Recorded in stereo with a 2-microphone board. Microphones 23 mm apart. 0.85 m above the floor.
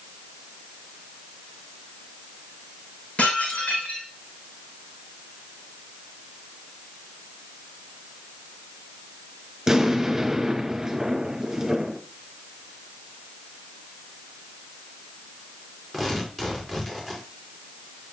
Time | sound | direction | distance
3.2 | dishes clattering | 75° left (ahead or behind) | 6 m
9.7 | an explosion | 30° right (ahead or behind) | 2.5 m
15.9 | tearing paper | 5° left (ahead or behind) | 5 m